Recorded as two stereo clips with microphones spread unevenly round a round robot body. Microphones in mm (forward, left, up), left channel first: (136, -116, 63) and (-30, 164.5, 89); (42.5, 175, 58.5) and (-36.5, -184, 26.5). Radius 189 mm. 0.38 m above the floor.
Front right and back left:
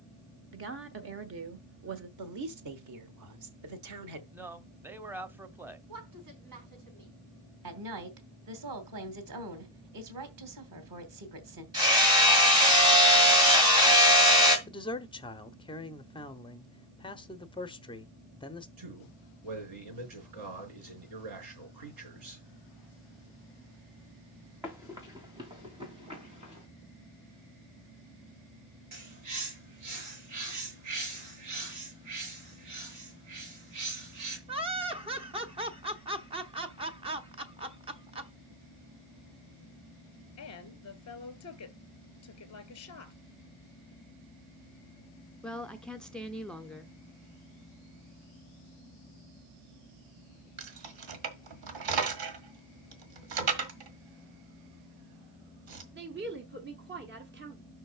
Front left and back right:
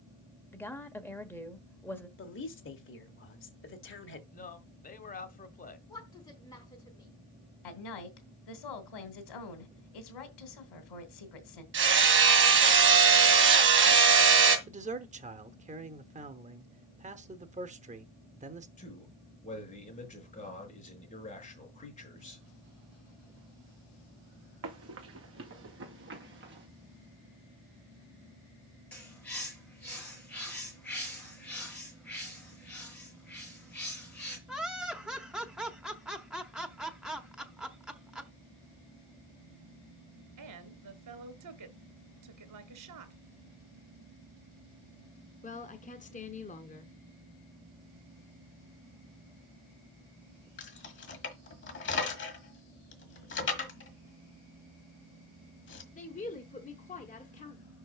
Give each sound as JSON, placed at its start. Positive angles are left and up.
{"t": 0.5, "sound": "a woman speaking", "azimuth_deg": 165, "distance_m": 1.2}
{"t": 2.2, "sound": "a woman speaking", "azimuth_deg": 130, "distance_m": 1.5}
{"t": 4.3, "sound": "a man speaking", "azimuth_deg": 35, "distance_m": 1.0}
{"t": 5.9, "sound": "a woman speaking", "azimuth_deg": 160, "distance_m": 4.5}
{"t": 7.6, "sound": "a woman speaking", "azimuth_deg": 100, "distance_m": 2.5}
{"t": 11.7, "sound": "hammering", "azimuth_deg": -160, "distance_m": 1.9}
{"t": 14.7, "sound": "a man speaking", "azimuth_deg": -95, "distance_m": 0.8}
{"t": 18.8, "sound": "a man speaking", "azimuth_deg": 150, "distance_m": 5.0}
{"t": 24.6, "sound": "running footsteps", "azimuth_deg": -155, "distance_m": 1.4}
{"t": 28.9, "sound": "a bird", "azimuth_deg": 165, "distance_m": 4.0}
{"t": 34.5, "sound": "laughter", "azimuth_deg": -175, "distance_m": 1.1}
{"t": 40.4, "sound": "a woman speaking", "azimuth_deg": -85, "distance_m": 2.5}
{"t": 45.4, "sound": "a woman speaking", "azimuth_deg": 20, "distance_m": 1.1}
{"t": 50.6, "sound": "keys jangling", "azimuth_deg": 140, "distance_m": 1.6}
{"t": 55.9, "sound": "a woman speaking", "azimuth_deg": 135, "distance_m": 1.4}